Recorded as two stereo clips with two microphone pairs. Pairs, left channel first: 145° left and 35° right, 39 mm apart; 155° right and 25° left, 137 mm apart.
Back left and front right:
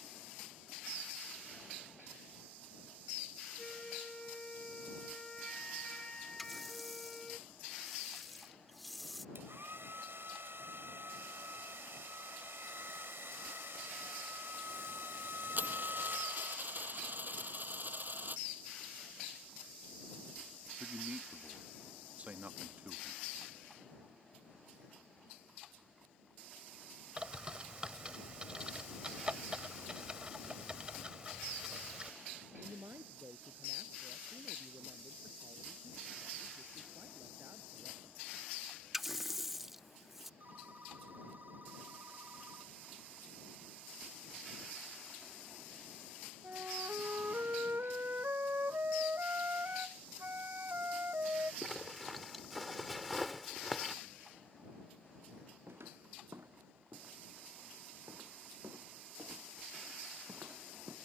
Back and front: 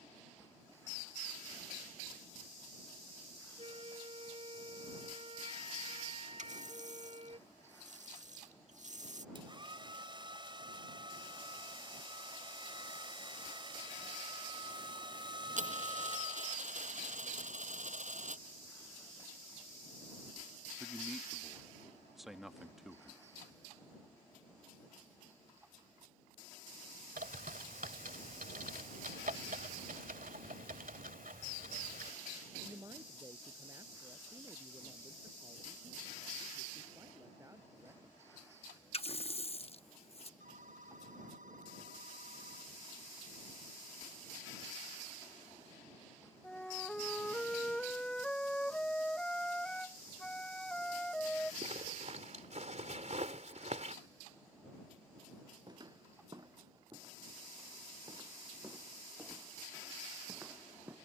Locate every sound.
3.6 s a flute: 75° left
6.4 s a running tap: 55° left
9.3 s a hair dryer: 30° right
15.6 s a dropped coin: straight ahead
20.8 s a man speaking: 65° right
27.2 s a bird: 30° left
32.6 s a man speaking: 40° right
38.9 s a running tap: 120° right
40.4 s a phone ringing: 5° left
46.4 s a flute: 70° right
51.6 s a zipper: 55° left
55.7 s footsteps: 35° right; by 61.0 s 55° right